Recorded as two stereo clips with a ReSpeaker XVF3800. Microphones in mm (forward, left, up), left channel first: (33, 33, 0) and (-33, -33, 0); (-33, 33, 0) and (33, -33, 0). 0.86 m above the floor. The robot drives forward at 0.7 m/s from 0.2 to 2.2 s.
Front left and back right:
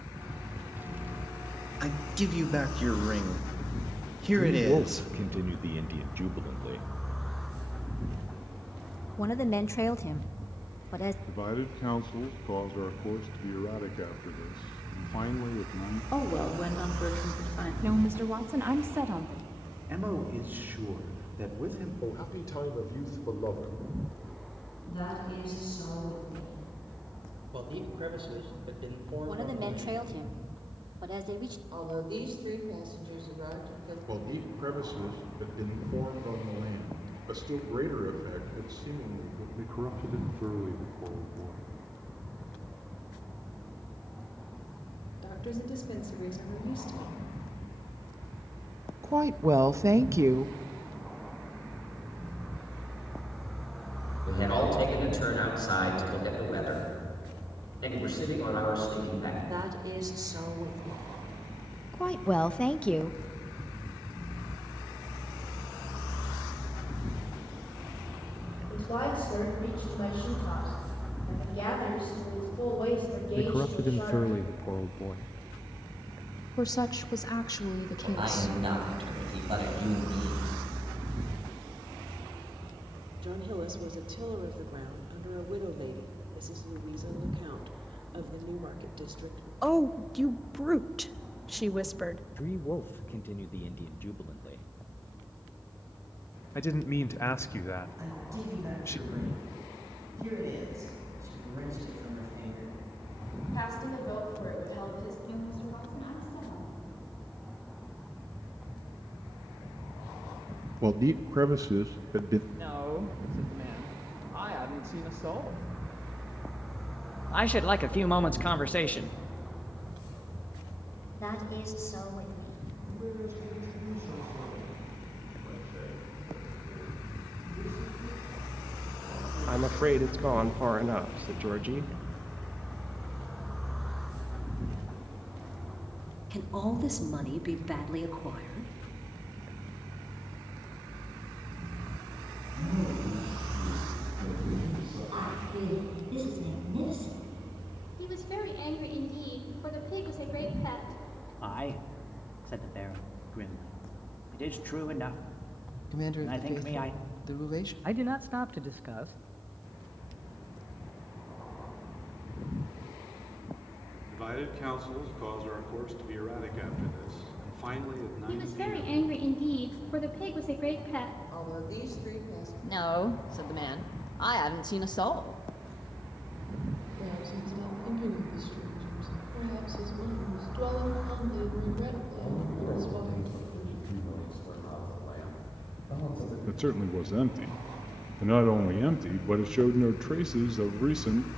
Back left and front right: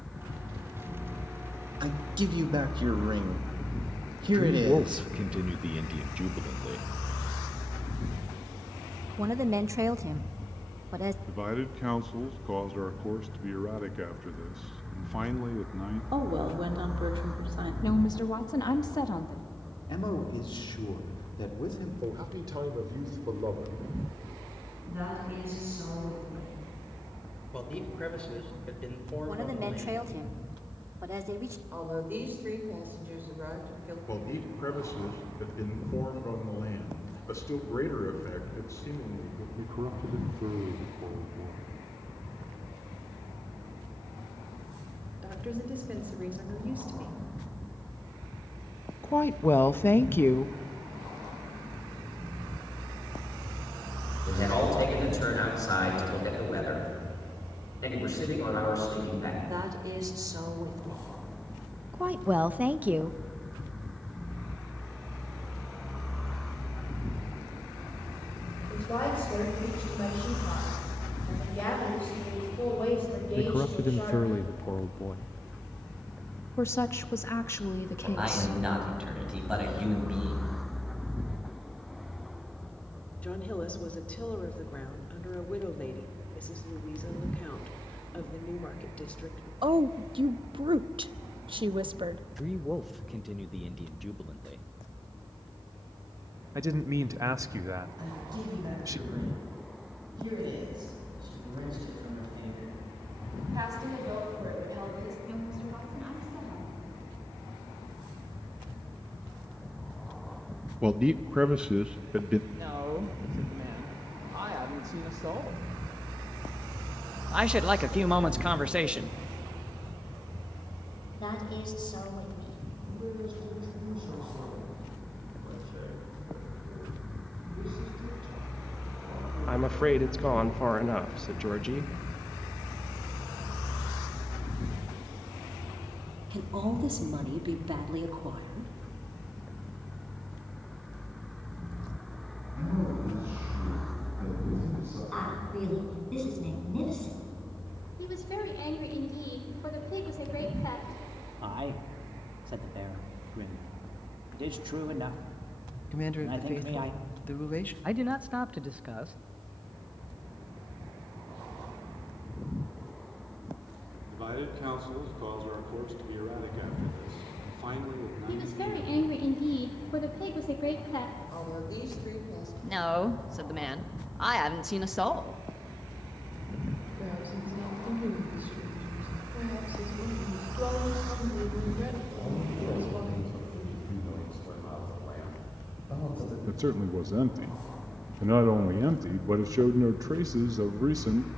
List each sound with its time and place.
1.8 s a man speaking: 40° right, 1.4 m; by 5.1 s 50° right, 1.2 m
4.3 s a man speaking: 110° right, 0.6 m
9.2 s a woman speaking: 5° right, 0.5 m
11.3 s a man speaking: 40° left, 0.6 m
16.1 s a woman speaking: 25° right, 2 m
17.8 s a woman speaking: 165° left, 1.3 m
19.9 s a man speaking: 160° left, 2.5 m
22.0 s a man speaking: 5° right, 2 m
24.9 s a woman speaking: 20° left, 9 m
27.5 s a man speaking: 145° right, 3.5 m
29.3 s a woman speaking: 100° right, 1.7 m
31.7 s a woman speaking: 110° right, 4 m
34.1 s a man speaking: 170° right, 3 m
39.6 s a man speaking: 65° right, 1.6 m
45.2 s a woman speaking: 25° left, 2.5 m
49.0 s a woman speaking: 170° right, 0.5 m
54.3 s a man speaking: 80° left, 9.5 m
59.4 s a woman speaking: 90° right, 3 m
61.9 s a woman speaking: 10° right, 0.7 m
68.7 s a woman speaking: 70° left, 5 m
73.3 s a man speaking: 90° left, 0.5 m
76.6 s a woman speaking: 80° left, 1.0 m
78.0 s a man speaking: 125° right, 6 m
83.2 s a woman speaking: 150° right, 2 m
89.6 s a woman speaking: 45° right, 0.7 m
92.4 s a man speaking: 45° left, 0.5 m
96.5 s a man speaking: 5° right, 0.8 m
98.0 s a man speaking: 80° right, 6.5 m
103.5 s a woman speaking: straight ahead, 5.5 m
105.3 s a woman speaking: 35° left, 7.5 m
110.8 s a man speaking: 120° right, 0.5 m
112.5 s a man speaking: 85° right, 1.0 m
117.3 s a man speaking: 10° left, 0.8 m
121.1 s a woman speaking: 105° left, 4 m
122.8 s a man speaking: 75° right, 8 m
129.5 s a woman speaking: 160° right, 0.8 m
136.3 s a woman speaking: 45° right, 1.8 m
142.6 s a man speaking: 105° right, 6.5 m
145.1 s a woman speaking: 140° right, 8 m
148.0 s a woman speaking: 90° left, 3.5 m
151.4 s a man speaking: 25° right, 1.4 m
155.9 s a man speaking: 70° left, 1.0 m
157.8 s a man speaking: 100° right, 0.5 m
164.1 s a man speaking: 50° right, 3 m
168.3 s a woman speaking: 115° left, 1.5 m
171.3 s a woman speaking: 95° left, 4 m
172.6 s a man speaking: 40° left, 1.0 m
177.0 s a woman speaking: 115° right, 4 m
182.2 s a man speaking: 60° left, 4.5 m
186.5 s a man speaking: 55° right, 0.7 m